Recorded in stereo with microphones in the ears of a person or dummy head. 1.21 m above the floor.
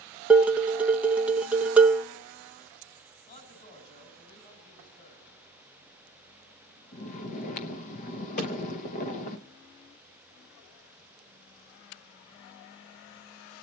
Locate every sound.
0.3 s dishes clattering: 5° right (ahead or behind), 0.5 m
3.3 s a man speaking: 40° left (ahead or behind), 6 m
6.9 s snoring: 40° left (ahead or behind), 0.8 m
8.4 s a thud: 50° left (ahead or behind), 2 m